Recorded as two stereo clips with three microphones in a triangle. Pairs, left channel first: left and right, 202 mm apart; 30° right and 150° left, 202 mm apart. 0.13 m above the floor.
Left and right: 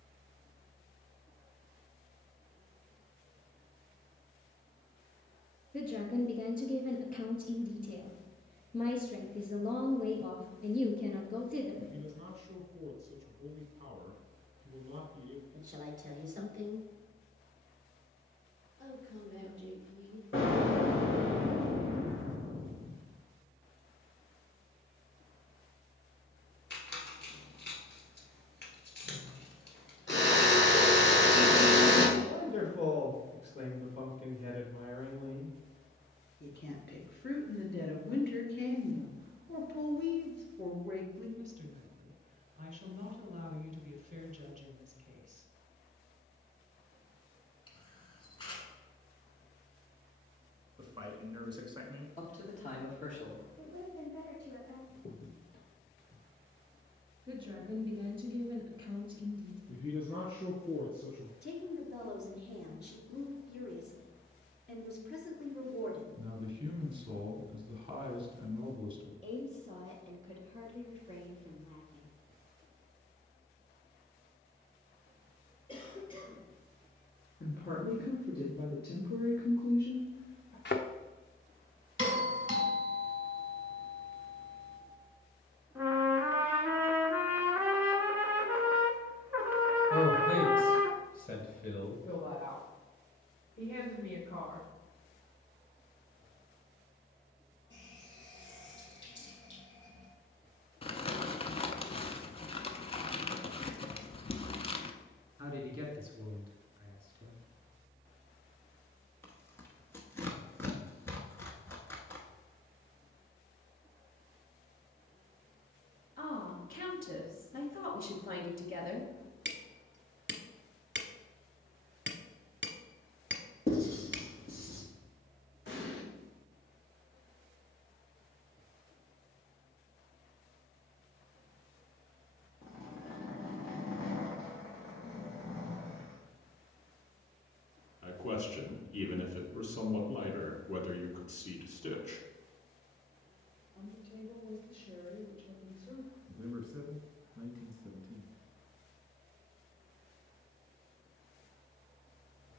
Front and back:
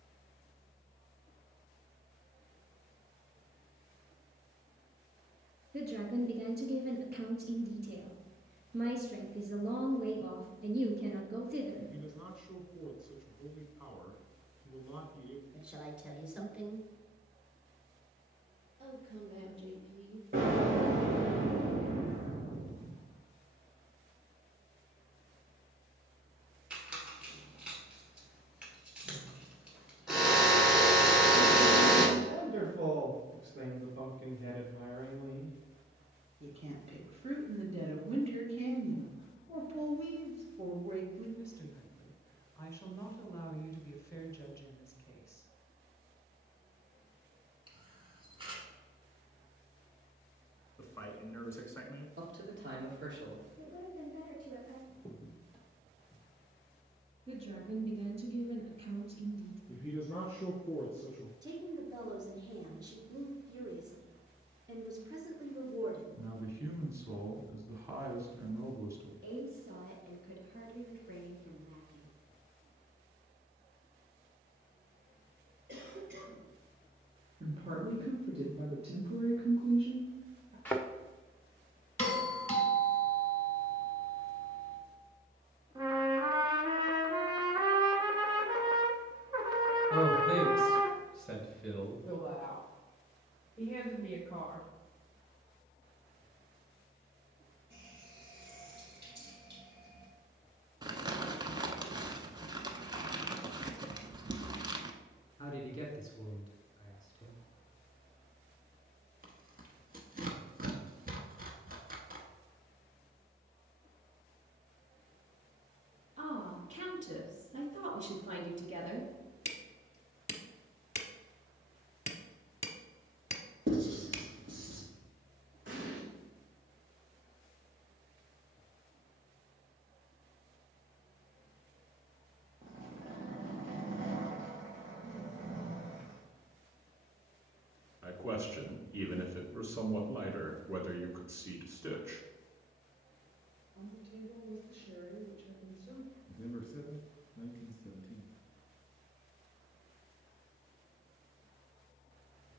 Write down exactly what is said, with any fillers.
The dragon began to give an account in detail. My strength is a long way off, and you cannot go thither. If he does not show forth such holy power, he will not be able. Shall I tell you something? Oh, come now, J P. Wonderful! Exclaimed the pumpkin head admiringly. You can't pick fruit in the dead of winter, can you? Or pull weeds, or rake leaves. Mister Dudley, I shall not allow you to be a fair judge in this case. The fight and nervous excitement? Up to the time of Herschel. It would have been better to have had. The dragon began to give an account in detail. If he does not show forth such a... Taking the bellows in hand, she blew furiously, and was presently rewarded. Now the human soul is the highest and noblest of... Ames saw it and could hardly refrain from laughing. And partly comforted by the temporary conclusion, "Oh, thanks," said Phil. Phil let out. He handed me a card. "How did you get this wound?" I asked him. Ah, Countess, I thought we should find you together. I question, even if it were somewhat lighter, whether you could see to stitch. On the table was the sherry which had been served. November seventh, nineteen seventeen.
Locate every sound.
5.7 s a woman speaking: 125° left, 1.9 m
11.8 s a man speaking: 125° right, 1.5 m
15.5 s a woman speaking: 130° right, 1.5 m
18.8 s a woman speaking: 90° left, 2.5 m
20.3 s an explosion: 105° left, 3 m
26.7 s a squeak: 65° left, 1.6 m
30.1 s a drill: 60° left, 2.5 m
32.2 s a man speaking: 145° left, 3 m
36.4 s a woman speaking: 100° left, 2.5 m
41.4 s a woman speaking: 100° right, 1.3 m
47.7 s a camera shutter: 125° left, 1.8 m
50.8 s a man speaking: 85° right, 1.1 m
52.2 s a man speaking: 140° left, 2.5 m
53.6 s a woman speaking: 110° left, 3 m
54.9 s a crack: 55° left, 1.5 m
57.3 s a woman speaking: 165° right, 1.5 m
59.7 s a man speaking: 35° left, 2.5 m
61.4 s a woman speaking: 85° left, 2.5 m
66.1 s a man speaking: 140° right, 1.4 m
69.2 s a woman speaking: 135° left, 2 m
75.7 s a cough: 150° left, 2.5 m
77.4 s a woman speaking: 100° left, 1.6 m
80.7 s a thud: 50° left, 1.0 m
82.0 s a doorbell: 90° right, 1.9 m
85.8 s a trumpet: 160° right, 0.9 m
89.9 s a man speaking: 55° left, 2 m
92.0 s a woman speaking: 65° left, 3 m
97.7 s a running tap: 115° left, 3 m
100.8 s crumpling: 110° left, 0.6 m
105.4 s a man speaking: 50° right, 1.7 m
109.2 s tearing paper: 165° left, 1.0 m
116.2 s a woman speaking: 110° left, 2.0 m
119.5 s hammering: 85° right, 0.9 m
123.7 s writing: 130° left, 2.5 m
125.7 s an explosion: 120° left, 2 m
132.6 s a zipper: 95° left, 2.5 m
138.0 s a man speaking: 85° left, 1.4 m
143.8 s a woman speaking: 150° left, 2.5 m
146.3 s a man speaking: 10° right, 1.3 m